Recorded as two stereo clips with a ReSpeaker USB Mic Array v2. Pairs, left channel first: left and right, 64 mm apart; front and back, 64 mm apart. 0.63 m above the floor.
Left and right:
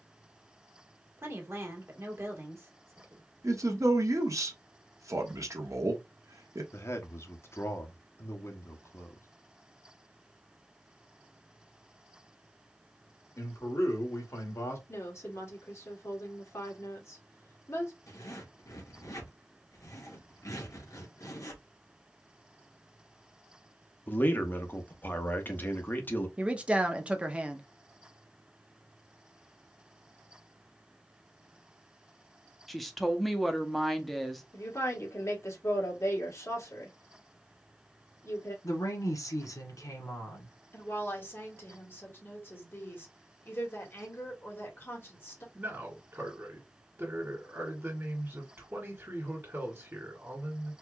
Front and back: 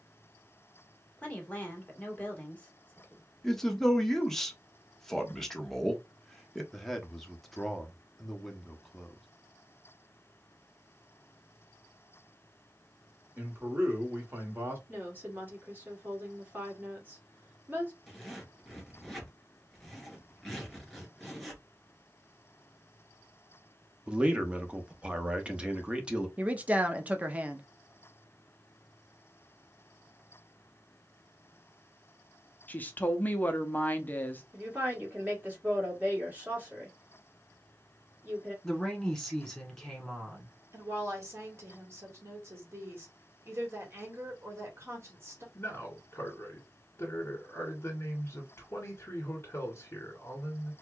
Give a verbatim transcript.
Plenty of land, but no buildings, said he. It's of no use, thought Mister Mole. Yet the head was withdrawn and the window closed. In Peru, we find Boston. No, said Monte Cristo, folding the five notes. Most... Later medical papyri contained a great deal of... He reached down and took her hand. She's told me what her mind is. If you find you can make this road obey your sorcery, you can... The rainy season came on. And while I sang to him such notes as these, either that anger or that conscience stuck. Now, Cartwright, there are the names of twenty-three hotels here, all in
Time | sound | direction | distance
1.2 | a woman speaking | 60° right | 1.6 m
3.4 | a man speaking | 85° right | 1.0 m
6.7 | a man speaking | 85° left | 0.9 m
13.4 | a man speaking | 125° left | 1.8 m
14.9 | a woman speaking | 125° left | 1.9 m
18.1 | a zipper | 85° left | 2.5 m
24.1 | a man speaking | 120° left | 0.8 m
26.4 | a man speaking | 140° right | 0.7 m
32.7 | a woman speaking | 10° left | 0.7 m
34.5 | a woman speaking | 125° left | 2 m
38.6 | a woman speaking | 85° left | 1.9 m
40.7 | a woman speaking | 140° left | 1.9 m
45.5 | a man speaking | 35° right | 1.8 m